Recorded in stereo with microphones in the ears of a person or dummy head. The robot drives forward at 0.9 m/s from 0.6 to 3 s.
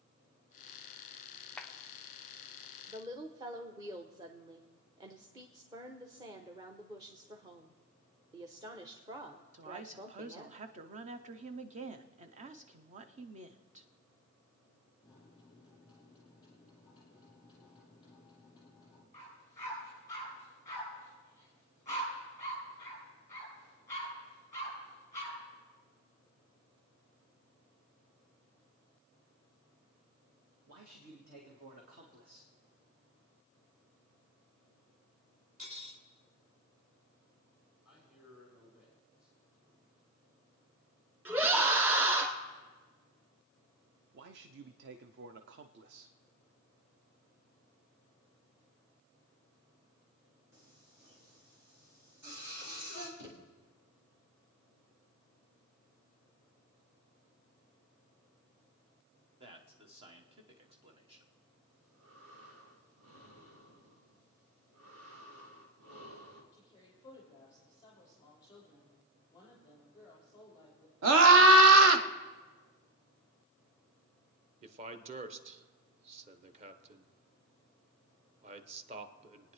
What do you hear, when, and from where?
1.6 s a clap: 10° left (ahead or behind), 0.9 m
2.9 s a woman speaking: 25° right (ahead or behind), 0.8 m; by 10.5 s 30° right (ahead or behind), 0.8 m
9.5 s a woman speaking: 35° right (ahead or behind), 0.7 m
15.0 s a microwave: 30° left (ahead or behind), 4 m
19.1 s a dog barking: 20° left (ahead or behind), 6 m
30.7 s a man speaking: 45° right (ahead or behind), 1.5 m
35.6 s cutlery clinking: 35° right (ahead or behind), 1.4 m
37.9 s a man speaking: centre (ahead or behind), 4.5 m
41.2 s a scream: 15° right (ahead or behind), 1.6 m
44.1 s a man speaking: 65° right (ahead or behind), 0.5 m
50.5 s singing: 60° right (ahead or behind), 3.5 m
53.2 s a thud: 15° right (ahead or behind), 1.3 m
59.4 s a man speaking: 30° right (ahead or behind), 1.3 m
61.7 s breathing: 75° right (ahead or behind), 2.5 m
66.5 s a woman speaking: 25° left (ahead or behind), 6 m
71.0 s a scream: 85° right, 1.2 m
74.6 s a man speaking: 40° right (ahead or behind), 1.2 m